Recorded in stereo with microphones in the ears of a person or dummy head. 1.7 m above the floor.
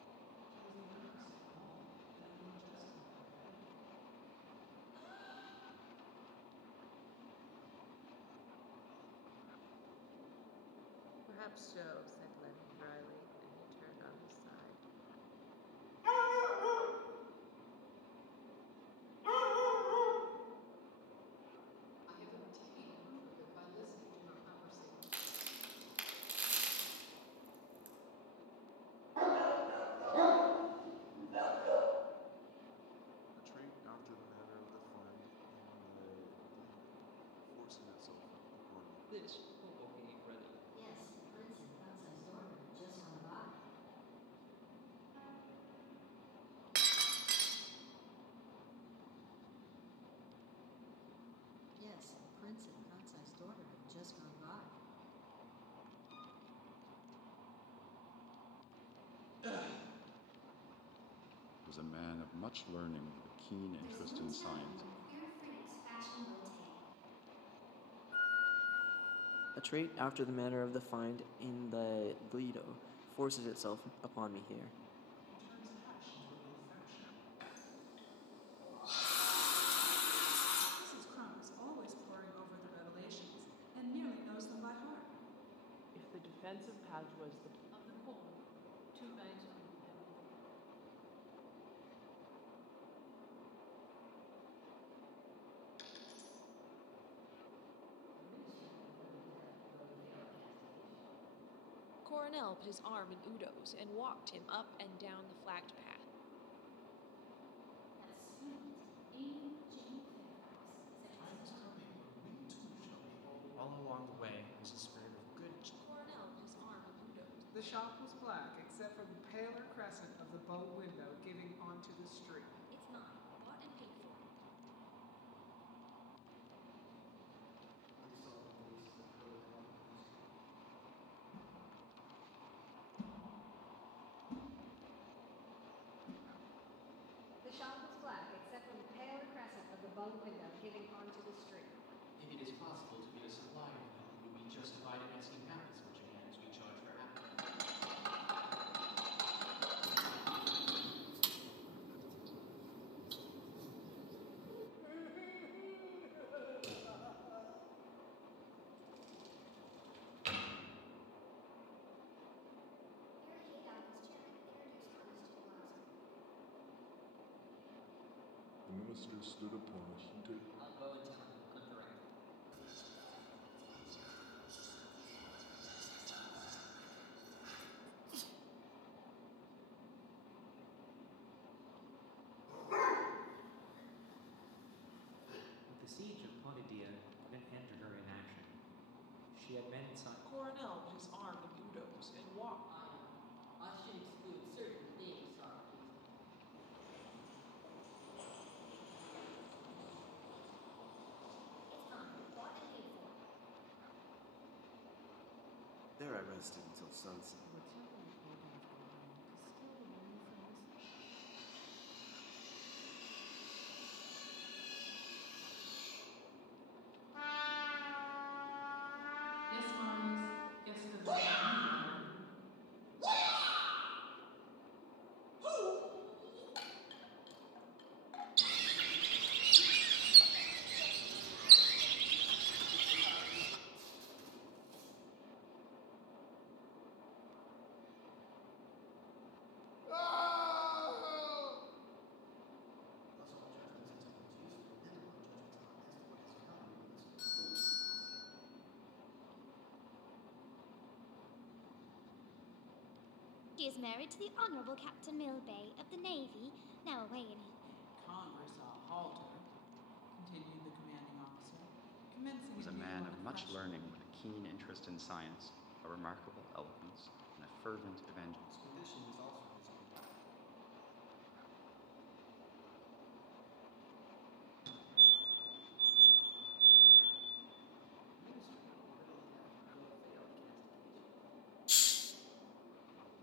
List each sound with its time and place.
0.5 s a woman speaking: 55° right (ahead or behind), 6 m; by 3.8 s 50° right (ahead or behind), 4 m
4.9 s a gasp: 15° left (ahead or behind), 6 m
11.3 s a woman speaking: 50° left (ahead or behind), 1.1 m
16.0 s a dog barking: 30° left (ahead or behind), 3.5 m
22.1 s a woman speaking: 55° left (ahead or behind), 7 m
25.0 s a crack: centre (ahead or behind), 2.5 m
29.2 s a dog barking: 45° right (ahead or behind), 3 m
33.4 s a man speaking: 70° left (ahead or behind), 1.1 m
39.1 s a man speaking: 30° right (ahead or behind), 2 m
40.7 s a woman speaking: 30° left (ahead or behind), 5.5 m
45.1 s a piano: 35° right (ahead or behind), 5.5 m
46.8 s breaking glass: 45° right (ahead or behind), 1.1 m
51.8 s a woman speaking: 10° right (ahead or behind), 1.7 m
56.1 s a violin: 70° left (ahead or behind), 3.5 m
59.4 s a gasp: 35° right (ahead or behind), 2 m
61.7 s a man speaking: 40° left (ahead or behind), 0.5 m
63.8 s a woman speaking: 85° right, 7.5 m
68.1 s a flute: 30° left (ahead or behind), 1.3 m
69.6 s a man speaking: 30° left (ahead or behind), 0.5 m
75.3 s a woman speaking: 60° left (ahead or behind), 8 m
77.4 s a running tap: 80° left, 5 m
80.8 s a woman speaking: 70° right (ahead or behind), 2 m
86.0 s a woman speaking: 10° right (ahead or behind), 0.7 m
87.7 s a woman speaking: centre (ahead or behind), 3 m
95.8 s a dropped coin: 55° left (ahead or behind), 2.5 m
98.2 s a man speaking: 55° right (ahead or behind), 4.5 m
102.0 s a woman speaking: 60° left (ahead or behind), 0.5 m
108.0 s a woman speaking: 35° right (ahead or behind), 3.5 m
111.0 s a man speaking: 80° left, 6.5 m
113.5 s a man speaking: 85° left, 1.5 m
115.8 s a woman speaking: 45° right (ahead or behind), 2 m
117.5 s a woman speaking: 65° left (ahead or behind), 1.6 m
122.7 s a woman speaking: 50° right (ahead or behind), 2 m
128.0 s a man speaking: 5° right (ahead or behind), 7.5 m
131.3 s a whoosh: 55° left (ahead or behind), 5.5 m
137.4 s a woman speaking: 20° right (ahead or behind), 1.8 m
142.2 s a man speaking: 70° left (ahead or behind), 10 m
147.2 s hammering: 65° right (ahead or behind), 2.5 m
149.8 s a pop: 15° right (ahead or behind), 1.0 m
154.8 s laughter: 15° left (ahead or behind), 3 m
156.6 s a drawer: 30° right (ahead or behind), 4 m
163.2 s a woman speaking: 15° right (ahead or behind), 6 m
168.7 s a man speaking: 20° right (ahead or behind), 1.5 m
170.6 s a man speaking: 40° right (ahead or behind), 3.5 m
172.5 s whispering: 75° right (ahead or behind), 4 m
177.9 s a sneeze: 65° right (ahead or behind), 0.6 m
182.5 s a dog barking: 80° left, 7.5 m
185.7 s a man speaking: 55° right (ahead or behind), 0.9 m
190.2 s a woman speaking: 15° left (ahead or behind), 3 m
192.7 s a man speaking: 15° right (ahead or behind), 6 m
196.5 s footsteps: 25° left (ahead or behind), 2.5 m; by 202.7 s 45° left (ahead or behind), 5 m
201.7 s a woman speaking: 30° left (ahead or behind), 7 m
206.0 s a man speaking: 5° right (ahead or behind), 1.3 m
207.4 s a woman speaking: 50° right (ahead or behind), 0.8 m
210.8 s cutlery clinking: 60° left (ahead or behind), 9.5 m
217.1 s a trumpet: 25° left (ahead or behind), 4 m
219.5 s a woman speaking: 65° right (ahead or behind), 7 m
221.1 s a shout: 15° right (ahead or behind), 6.5 m
226.6 s a chime: 35° left (ahead or behind), 2 m
228.4 s a bird: 40° right (ahead or behind), 0.8 m
233.8 s tape being pulled: 75° right (ahead or behind), 6.5 m
239.9 s a scream: 15° left (ahead or behind), 2 m
243.2 s a man speaking: 80° right, 7 m
247.2 s a doorbell: 70° left (ahead or behind), 9.5 m
253.6 s a woman speaking: 45° left (ahead or behind), 0.6 m
257.6 s a woman speaking: 75° left (ahead or behind), 2 m
262.6 s a man speaking: 10° right (ahead or behind), 0.8 m
268.5 s a man speaking: 45° left (ahead or behind), 2.5 m
270.0 s a dropped coin: 25° right (ahead or behind), 7.5 m
274.7 s a fire alarm: 45° right (ahead or behind), 2 m
278.1 s a man speaking: 80° left, 3 m
281.7 s a hiss: 35° left (ahead or behind), 0.7 m